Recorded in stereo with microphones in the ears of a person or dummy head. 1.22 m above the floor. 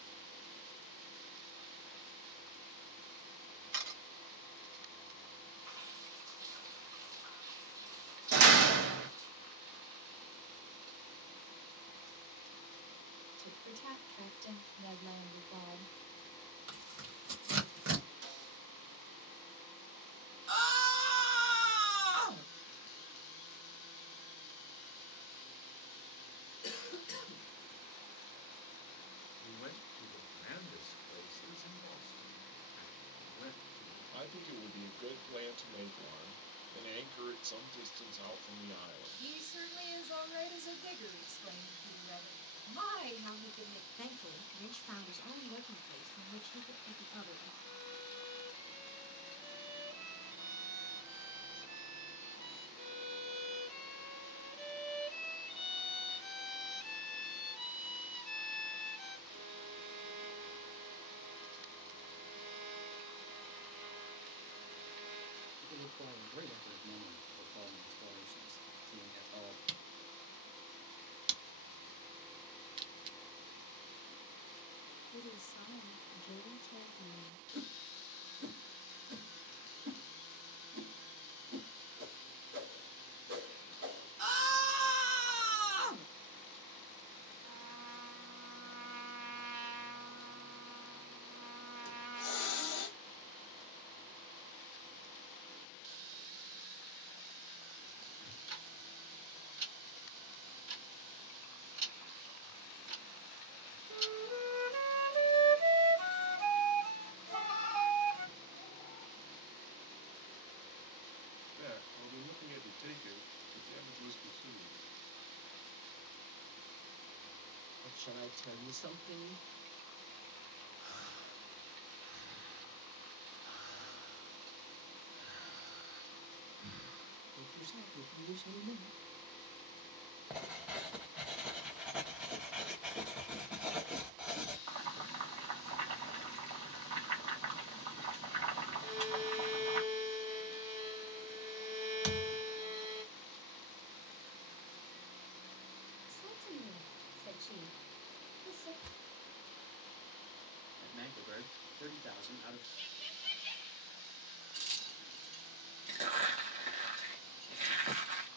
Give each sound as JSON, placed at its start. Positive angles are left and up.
{"t": 3.7, "sound": "a camera shutter", "side_deg": -50, "distance_m": 1.1}
{"t": 5.6, "sound": "dripping", "side_deg": -20, "distance_m": 0.9}
{"t": 8.3, "sound": "a door slam", "side_deg": -65, "distance_m": 0.7}
{"t": 13.4, "sound": "a woman speaking", "side_deg": -70, "distance_m": 1.5}
{"t": 16.7, "sound": "tearing paper", "side_deg": -60, "distance_m": 1.1}
{"t": 18.2, "sound": "a snare drum", "side_deg": -65, "distance_m": 0.8}
{"t": 20.5, "sound": "a scream", "side_deg": -60, "distance_m": 1.0}
{"t": 26.6, "sound": "a cough", "side_deg": 75, "distance_m": 0.8}
{"t": 29.4, "sound": "a man speaking", "side_deg": 50, "distance_m": 0.8}
{"t": 34.1, "sound": "a man speaking", "side_deg": -30, "distance_m": 1.0}
{"t": 39.2, "sound": "a woman speaking", "side_deg": -70, "distance_m": 1.7}
{"t": 44.0, "sound": "a woman speaking", "side_deg": 0, "distance_m": 1.0}
{"t": 47.6, "sound": "a violin", "side_deg": -45, "distance_m": 1.4}
{"t": 52.8, "sound": "a violin", "side_deg": -5, "distance_m": 0.8}
{"t": 59.3, "sound": "a violin", "side_deg": -80, "distance_m": 1.3}
{"t": 65.6, "sound": "a man speaking", "side_deg": -35, "distance_m": 0.7}
{"t": 69.7, "sound": "a camera shutter", "side_deg": -35, "distance_m": 0.6}
{"t": 75.1, "sound": "a woman speaking", "side_deg": 60, "distance_m": 0.7}
{"t": 77.5, "sound": "a whoosh", "side_deg": -50, "distance_m": 0.8}
{"t": 84.2, "sound": "a scream", "side_deg": -75, "distance_m": 1.3}
{"t": 87.4, "sound": "a trumpet", "side_deg": -55, "distance_m": 1.0}
{"t": 91.8, "sound": "a hiss", "side_deg": 75, "distance_m": 0.8}
{"t": 98.2, "sound": "ticking", "side_deg": -70, "distance_m": 1.6}
{"t": 103.9, "sound": "a flute", "side_deg": -70, "distance_m": 0.8}
{"t": 107.3, "sound": "a cat meowing", "side_deg": 45, "distance_m": 0.7}
{"t": 111.6, "sound": "a man speaking", "side_deg": -65, "distance_m": 1.0}
{"t": 117.8, "sound": "a woman speaking", "side_deg": -70, "distance_m": 1.0}
{"t": 120.8, "sound": "a gasp", "side_deg": -70, "distance_m": 1.7}
{"t": 127.4, "sound": "a man speaking", "side_deg": -65, "distance_m": 0.7}
{"t": 130.3, "sound": "writing", "side_deg": 0, "distance_m": 0.5}
{"t": 134.7, "sound": "boiling", "side_deg": -30, "distance_m": 1.0}
{"t": 138.8, "sound": "a violin", "side_deg": -20, "distance_m": 1.1}
{"t": 142.0, "sound": "a thud", "side_deg": -65, "distance_m": 1.2}
{"t": 146.1, "sound": "a woman speaking", "side_deg": -10, "distance_m": 0.9}
{"t": 148.8, "sound": "tearing paper", "side_deg": -5, "distance_m": 0.5}
{"t": 150.8, "sound": "a man speaking", "side_deg": -50, "distance_m": 1.0}
{"t": 152.8, "sound": "laughter", "side_deg": 5, "distance_m": 1.1}
{"t": 154.5, "sound": "a crack", "side_deg": -35, "distance_m": 0.6}